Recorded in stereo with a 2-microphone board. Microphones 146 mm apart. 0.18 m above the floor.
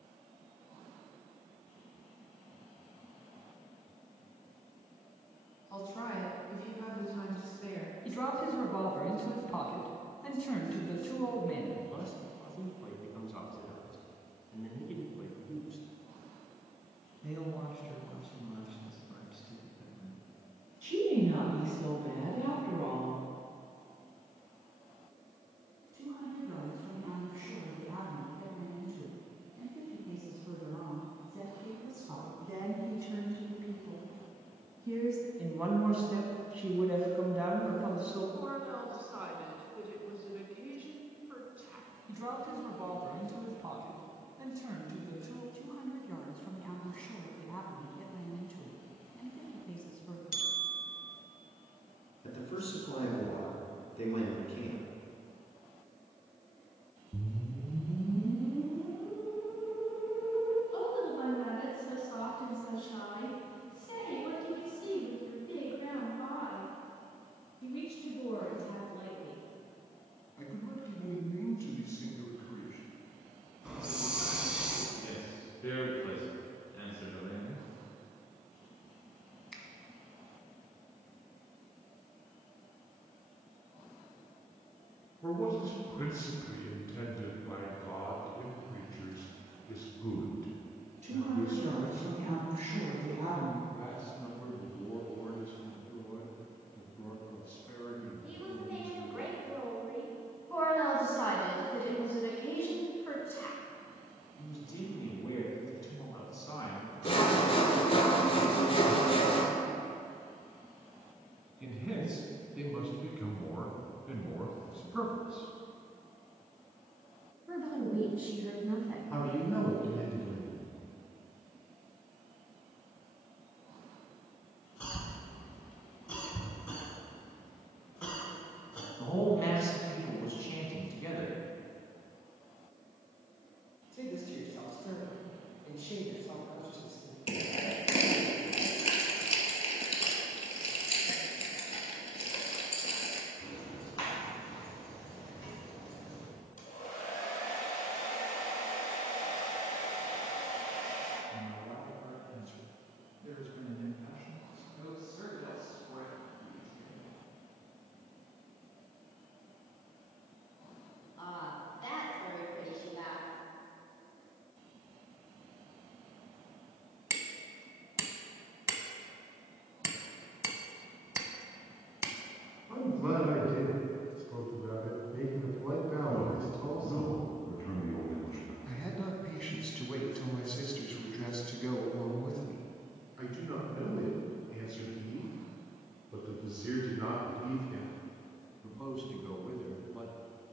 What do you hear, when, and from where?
5.7 s a woman speaking: 25° left (ahead or behind), 1.4 m; by 8.0 s 10° left (ahead or behind), 2 m
8.1 s a man speaking: 10° left (ahead or behind), 1.1 m
11.9 s a man speaking: 5° left (ahead or behind), 1.2 m
17.2 s a man speaking: centre (ahead or behind), 1.3 m
20.8 s a woman speaking: 60° right (ahead or behind), 2 m
25.9 s a woman speaking: 20° right (ahead or behind), 1.4 m
32.4 s a woman speaking: 25° right (ahead or behind), 1.3 m
35.4 s a woman speaking: 10° right (ahead or behind), 1.1 m
38.3 s a woman speaking: 10° right (ahead or behind), 1.3 m
42.1 s a man speaking: 25° right (ahead or behind), 1.0 m
45.5 s a woman speaking: 10° left (ahead or behind), 1.0 m
50.3 s a bell: 65° left (ahead or behind), 0.5 m
52.2 s a man speaking: 50° left (ahead or behind), 1.6 m
57.1 s a whoosh: centre (ahead or behind), 0.8 m
60.7 s a woman speaking: 30° left (ahead or behind), 1.8 m
67.6 s a woman speaking: 35° left (ahead or behind), 1.4 m
70.4 s a man speaking: 20° left (ahead or behind), 1.1 m
73.7 s a hiss: 5° right (ahead or behind), 0.8 m
75.0 s a man speaking: 15° left (ahead or behind), 1.5 m
79.5 s a finger snap: centre (ahead or behind), 1.0 m
85.2 s a man speaking: 20° left (ahead or behind), 1.1 m
91.0 s a woman speaking: 55° right (ahead or behind), 2.5 m
93.7 s a man speaking: 15° left (ahead or behind), 1.0 m
98.2 s a woman speaking: 10° right (ahead or behind), 1.7 m
100.5 s a woman speaking: 15° left (ahead or behind), 1.3 m
104.4 s a man speaking: 25° left (ahead or behind), 1.8 m
107.0 s sawing: 40° left (ahead or behind), 0.9 m
111.6 s a man speaking: 5° right (ahead or behind), 1.9 m
117.5 s a woman speaking: 10° right (ahead or behind), 1.3 m
119.1 s a man speaking: 10° left (ahead or behind), 1.8 m
124.8 s a cough: 10° left (ahead or behind), 1.4 m
129.0 s a man speaking: 20° left (ahead or behind), 1.4 m
133.9 s a man speaking: 20° left (ahead or behind), 2.5 m
137.3 s crushing: 45° left (ahead or behind), 1.0 m
143.4 s ticking: 30° left (ahead or behind), 2.5 m
146.6 s a hair dryer: 60° left (ahead or behind), 1.3 m
151.3 s a man speaking: 50° right (ahead or behind), 2.5 m
154.8 s a woman speaking: 30° right (ahead or behind), 1.8 m
161.2 s a woman speaking: 25° left (ahead or behind), 1.2 m
167.1 s hammering: 20° right (ahead or behind), 0.5 m
172.7 s a man speaking: 10° right (ahead or behind), 1.8 m
176.1 s a man speaking: 25° left (ahead or behind), 1.2 m
178.7 s a man speaking: 5° left (ahead or behind), 1.1 m
183.2 s a man speaking: 30° right (ahead or behind), 2 m
188.6 s a man speaking: 5° right (ahead or behind), 1.1 m